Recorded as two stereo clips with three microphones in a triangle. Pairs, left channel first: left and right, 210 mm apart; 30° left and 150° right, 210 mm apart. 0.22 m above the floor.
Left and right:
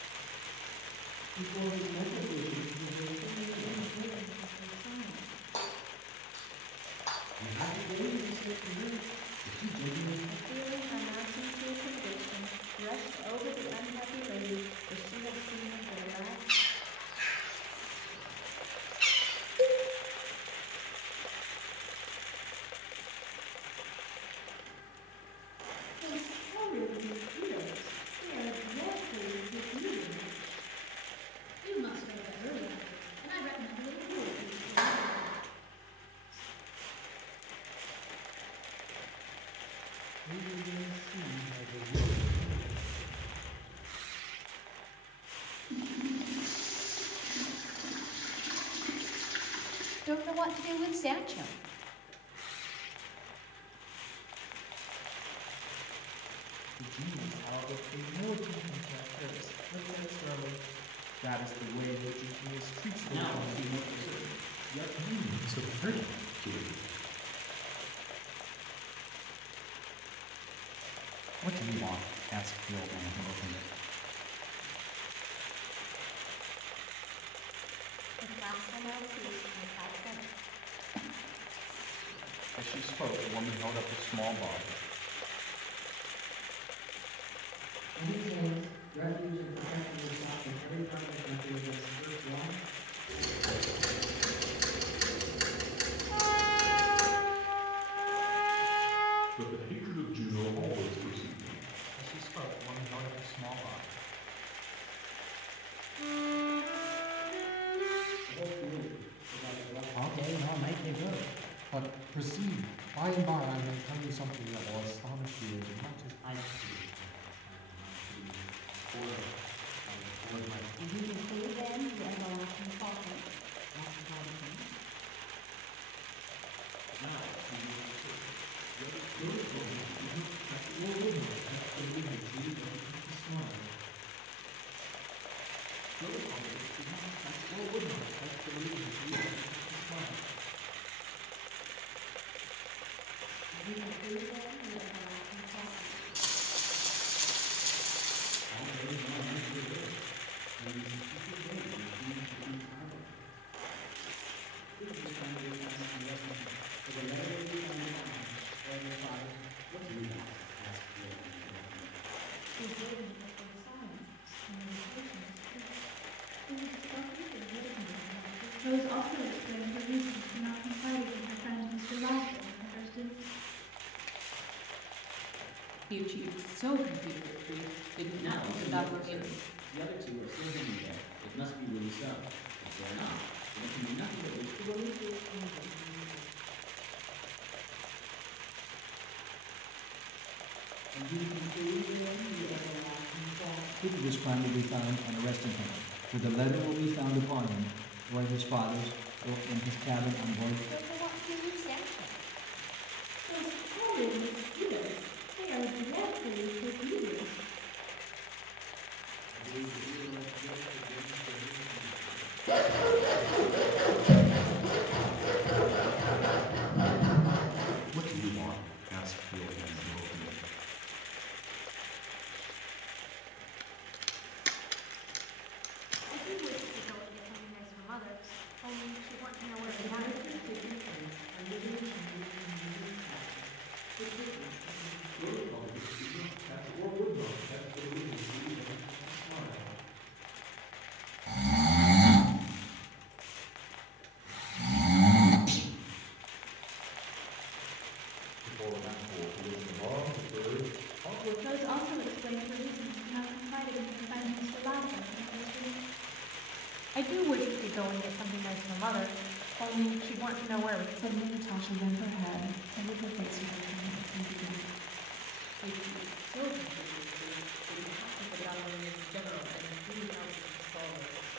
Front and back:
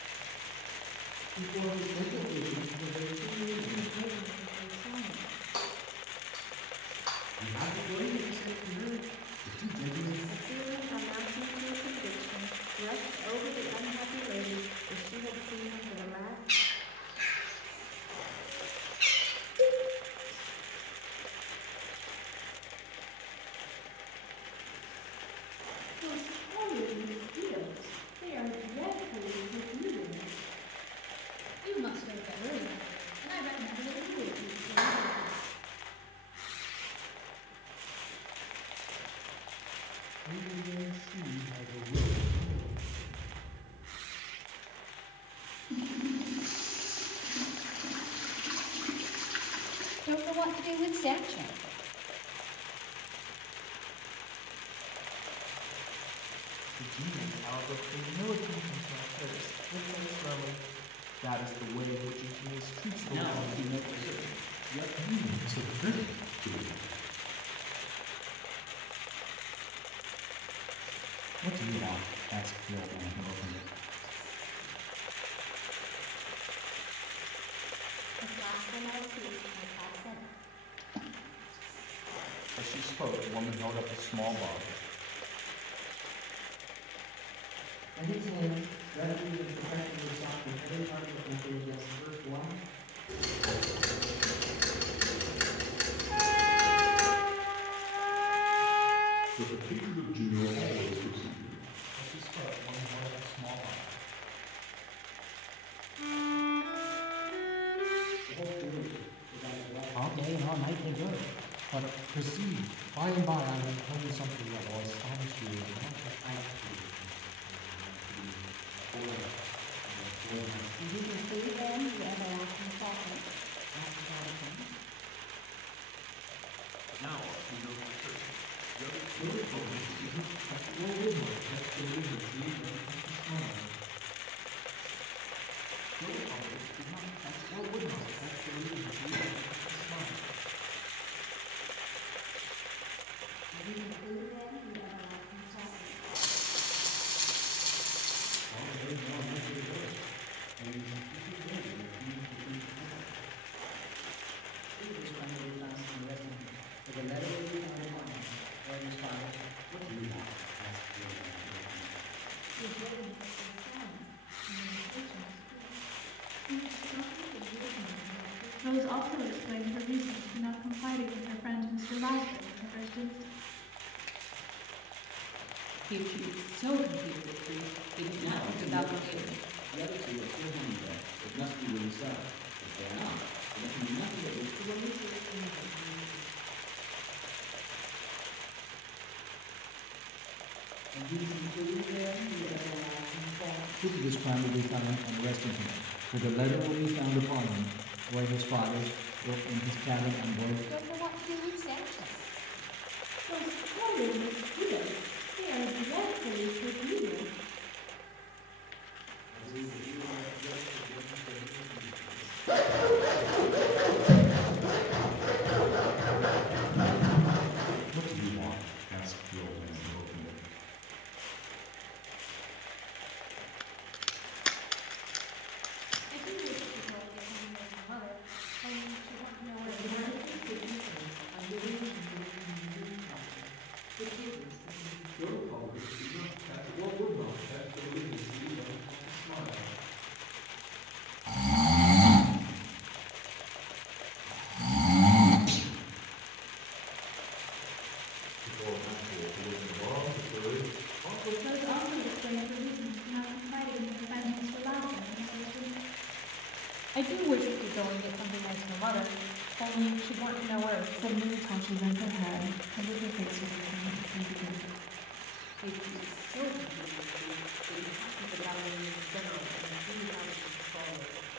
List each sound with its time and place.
1.4 s a woman speaking: 20° left, 5 m; by 3.9 s 25° left, 6.5 m
3.7 s a woman speaking: 70° left, 3.5 m
5.5 s hammering: 30° left, 3 m
7.4 s a man speaking: 105° left, 2.5 m
10.3 s a woman speaking: 70° right, 2.5 m
16.5 s a bird: 5° left, 3 m
19.6 s a cowbell: 130° right, 0.6 m
26.0 s a woman speaking: 50° left, 5 m
31.6 s a woman speaking: 65° left, 3 m
34.8 s a clap: 125° right, 1.1 m
40.2 s a man speaking: 90° right, 1.3 m
41.9 s an explosion: 165° right, 1.2 m
45.7 s a running tap: 65° right, 2 m
50.1 s a woman speaking: 5° left, 1.2 m
56.8 s a man speaking: 90° left, 1.4 m
63.0 s a man speaking: 35° left, 1.7 m
65.0 s a man speaking: 5° left, 2.5 m
71.4 s a man speaking: 175° right, 1.0 m
78.2 s a woman speaking: 10° right, 1.2 m
80.8 s a splash: 170° right, 0.7 m
82.6 s a man speaking: 165° left, 1.1 m
88.0 s a man speaking: 55° left, 5 m
93.1 s ticking: 50° right, 3 m
96.1 s a trumpet: 130° left, 1.4 m
99.4 s a man speaking: 5° right, 2 m
102.0 s a man speaking: 175° left, 1.5 m
106.0 s a violin: 130° right, 1.0 m
108.3 s a man speaking: 20° right, 5 m
109.9 s a man speaking: 75° left, 1.2 m
111.7 s a man speaking: 115° right, 1.2 m
116.2 s a man speaking: 130° right, 2 m
120.8 s a woman speaking: 45° left, 1.5 m
126.9 s a man speaking: 125° left, 1.5 m
129.2 s a man speaking: 85° left, 4.5 m
136.0 s a man speaking: 40° right, 2 m
139.1 s a clink: 35° right, 1.8 m
143.5 s a woman speaking: 30° left, 2 m
146.2 s frying: 35° right, 2 m
148.5 s a man speaking: 5° right, 4.5 m
154.8 s a man speaking: 45° left, 4 m
159.7 s a man speaking: 45° right, 3 m
162.6 s a woman speaking: 35° left, 4 m
168.6 s a woman speaking: 50° right, 3.5 m
174.1 s a finger snap: 150° left, 1.6 m
175.9 s a woman speaking: 135° right, 1.4 m
178.2 s a man speaking: 90° left, 4.5 m
184.6 s a woman speaking: 15° left, 5 m
190.9 s a woman speaking: 40° left, 4.5 m
193.8 s a man speaking: 130° right, 1.2 m
200.7 s a woman speaking: 75° left, 1.1 m
203.3 s a woman speaking: 60° left, 4 m
209.3 s a man speaking: 20° right, 4 m
212.5 s scissors: 45° left, 2.5 m
217.9 s a man speaking: 5° left, 2.0 m
223.6 s a crack: 55° right, 0.6 m
226.1 s a woman speaking: straight ahead, 2.0 m
229.7 s a woman speaking: 55° left, 3.5 m
235.2 s a man speaking: 45° left, 5.5 m
241.3 s snoring: 105° right, 0.9 m
245.5 s a clunk: 125° right, 1.6 m
248.4 s a man speaking: 35° right, 4.5 m
251.4 s a woman speaking: 130° right, 1.9 m
256.9 s a woman speaking: 15° left, 1.1 m
261.0 s a woman speaking: 95° left, 1.6 m
265.6 s a woman speaking: 95° right, 2 m